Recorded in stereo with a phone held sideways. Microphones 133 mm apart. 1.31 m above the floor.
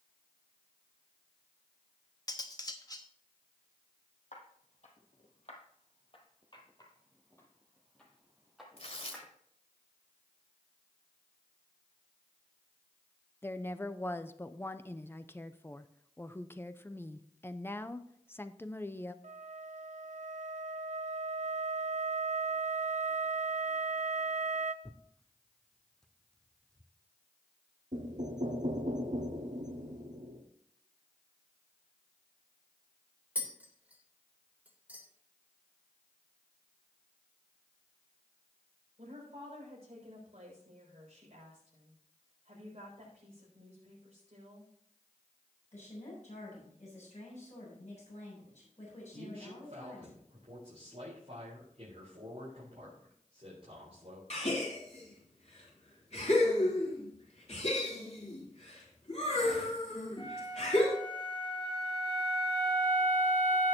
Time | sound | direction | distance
2.3 | cutlery clinking | 30° left (ahead or behind) | 1.0 m
4.3 | footsteps | 65° left (ahead or behind) | 3 m
8.8 | tearing paper | 45° left (ahead or behind) | 1.5 m
13.4 | a woman speaking | 15° left (ahead or behind) | 0.5 m
19.2 | a flute | 60° right (ahead or behind) | 0.6 m
24.8 | tearing paper | 5° left (ahead or behind) | 1.0 m
27.9 | knocking | 65° right (ahead or behind) | 1.4 m
33.4 | tapping | 10° right (ahead or behind) | 3 m
39.0 | a woman speaking | 55° right (ahead or behind) | 6 m
45.7 | a woman speaking | 60° left (ahead or behind) | 7 m
49.1 | a man speaking | 50° right (ahead or behind) | 4.5 m
54.3 | a gasp | 55° left (ahead or behind) | 3.5 m
60.2 | a flute | 40° left (ahead or behind) | 6.5 m